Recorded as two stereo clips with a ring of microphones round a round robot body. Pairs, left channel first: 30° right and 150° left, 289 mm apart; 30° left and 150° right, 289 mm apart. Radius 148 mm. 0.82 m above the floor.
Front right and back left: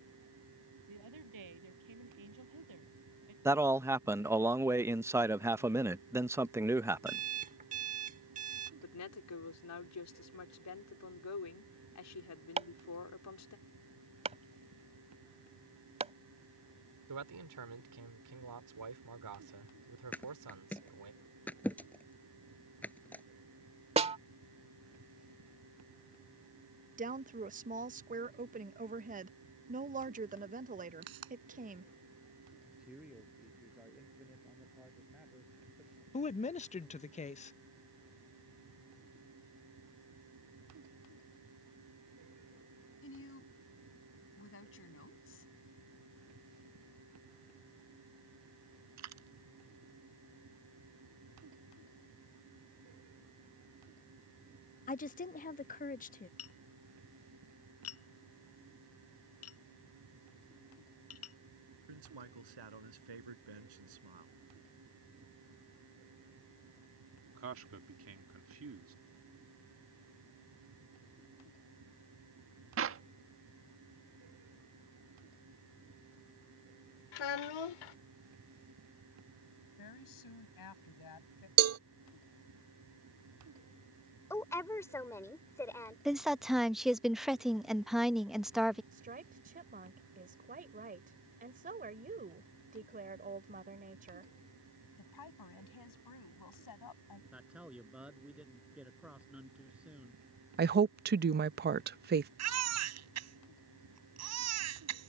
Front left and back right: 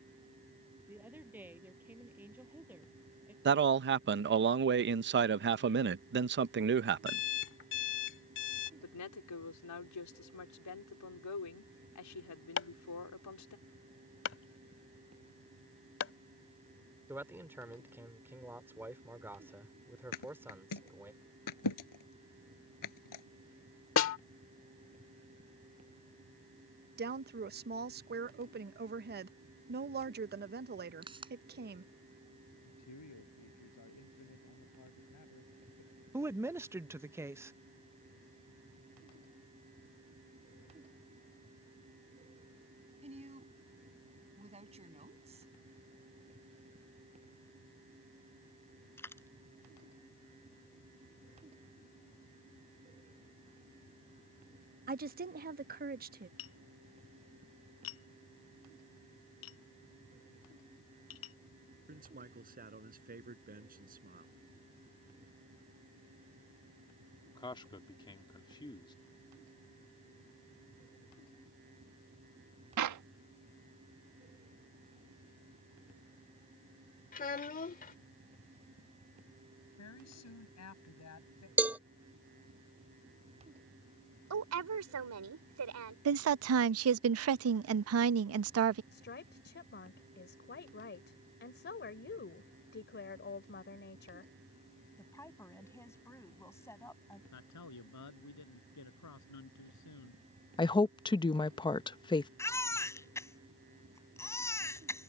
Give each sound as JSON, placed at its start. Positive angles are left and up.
{"t": 0.9, "sound": "a woman speaking", "azimuth_deg": 125}
{"t": 3.5, "sound": "a man speaking", "azimuth_deg": -135}
{"t": 7.1, "sound": "an alarm clock", "azimuth_deg": 85}
{"t": 8.8, "sound": "a woman speaking", "azimuth_deg": 0}
{"t": 12.6, "sound": "chopping", "azimuth_deg": 80}
{"t": 17.1, "sound": "a man speaking", "azimuth_deg": 125}
{"t": 20.1, "sound": "a thud", "azimuth_deg": 55}
{"t": 24.0, "sound": "a snare drum", "azimuth_deg": 80}
{"t": 27.0, "sound": "a woman speaking", "azimuth_deg": -170}
{"t": 31.0, "sound": "a pop", "azimuth_deg": 135}
{"t": 32.6, "sound": "a man speaking", "azimuth_deg": 65}
{"t": 36.1, "sound": "a woman speaking", "azimuth_deg": -75}
{"t": 43.0, "sound": "a woman speaking", "azimuth_deg": -80}
{"t": 49.0, "sound": "a dropped coin", "azimuth_deg": 115}
{"t": 54.9, "sound": "a woman speaking", "azimuth_deg": -90}
{"t": 56.4, "sound": "tapping", "azimuth_deg": 15}
{"t": 61.9, "sound": "a man speaking", "azimuth_deg": 145}
{"t": 67.3, "sound": "a man speaking", "azimuth_deg": 105}
{"t": 72.8, "sound": "a clap", "azimuth_deg": -170}
{"t": 77.1, "sound": "a child speaking", "azimuth_deg": -35}
{"t": 79.8, "sound": "a woman speaking", "azimuth_deg": -10}
{"t": 81.6, "sound": "a cowbell", "azimuth_deg": 125}
{"t": 84.3, "sound": "a woman speaking", "azimuth_deg": -110}
{"t": 86.0, "sound": "a woman speaking", "azimuth_deg": -120}
{"t": 88.9, "sound": "a woman speaking", "azimuth_deg": 85}
{"t": 95.0, "sound": "a woman speaking", "azimuth_deg": -50}
{"t": 97.3, "sound": "a man speaking", "azimuth_deg": 65}
{"t": 100.6, "sound": "a woman speaking", "azimuth_deg": 100}
{"t": 102.4, "sound": "a baby crying", "azimuth_deg": 110}